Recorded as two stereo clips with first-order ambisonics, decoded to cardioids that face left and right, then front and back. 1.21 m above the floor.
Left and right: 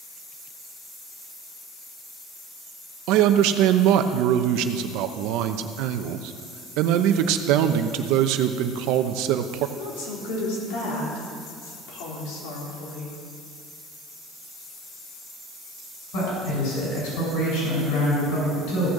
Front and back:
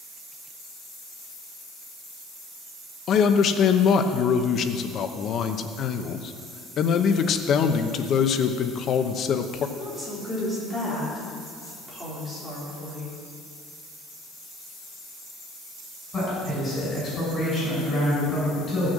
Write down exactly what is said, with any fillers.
I understand not your allusions about lines and angles, and I leave expounding to those who have been called and set apart. Not so good as that, said Polly sorrowfully. But it is an expropriation of ground of public utility.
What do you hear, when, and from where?
3.1 s a man speaking: 60° right, 0.8 m
9.8 s a woman speaking: 95° left, 3.5 m
16.1 s a man speaking: 75° left, 6 m